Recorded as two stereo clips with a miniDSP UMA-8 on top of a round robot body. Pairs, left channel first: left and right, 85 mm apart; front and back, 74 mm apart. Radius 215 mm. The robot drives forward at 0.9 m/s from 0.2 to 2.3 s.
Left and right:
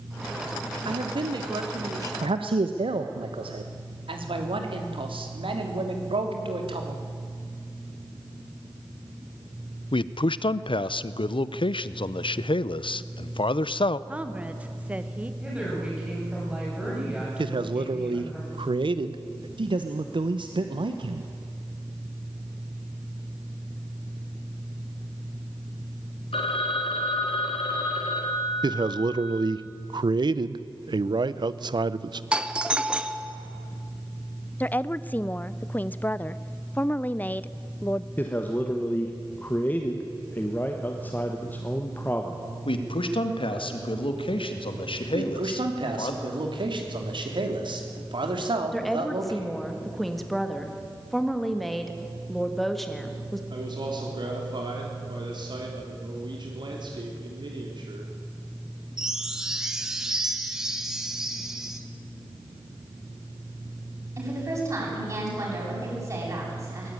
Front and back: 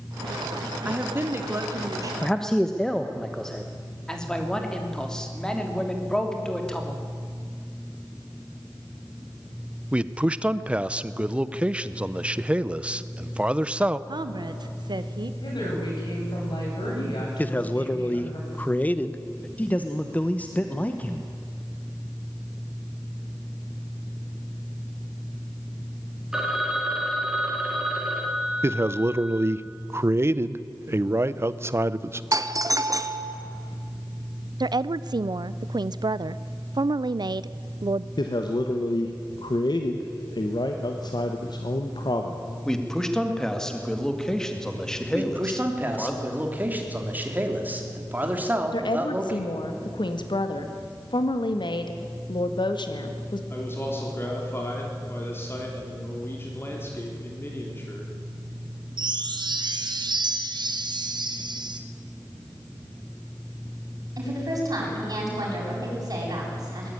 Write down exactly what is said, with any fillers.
I have been neglecting. Perhaps he is ill, Michael said. As by one impulse, men and women broke into a tumble. We had pushed on past some good locations on the Chehalis, and farther south. Comrades, said he. Hither we came from Liberia. It has literally created. He doesn't look the least bit like him. It has literally created a right outside of its... Sir Edward Seymour, the Queen's brother, formerly made Lord... It has literally created a right outside of its own province. We pushed on past some good locations on the Chehalis. We pushed on past some good locations on the Chehalis, and farther south... Sir Edward Seymour, the Queen's brother, formerly made Lord Beauchamp. Was... I was also gratified by the sight of the Norwegian landscape in miniature. And for the first time, he began to wonder what they would say about us.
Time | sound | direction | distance
0.8 | a woman speaking | 115° right | 1.9 m
2.2 | a man speaking | 80° right | 1.0 m
4.1 | a man speaking | 80° right | 3 m
9.9 | a man speaking | 105° left | 0.7 m
14.1 | a woman speaking | 165° right | 1.3 m
15.4 | a woman speaking | 15° right | 9.5 m
17.4 | a man speaking | 70° right | 1.1 m
19.6 | a man speaking | 70° right | 1.2 m
26.3 | a phone ringing | 95° left | 2 m
28.6 | a man speaking | 125° right | 0.7 m
32.3 | a doorbell | 165° right | 1.4 m
34.6 | a woman speaking | 160° left | 0.6 m
38.2 | a man speaking | 20° left | 1.5 m
42.6 | a man speaking | 80° left | 2 m
45.1 | a man speaking | 115° right | 3.5 m
48.7 | a woman speaking | straight ahead | 1.9 m
53.5 | a man speaking | 60° right | 4 m
59.0 | a chime | 175° right | 1.8 m
64.2 | a woman speaking | 145° right | 8 m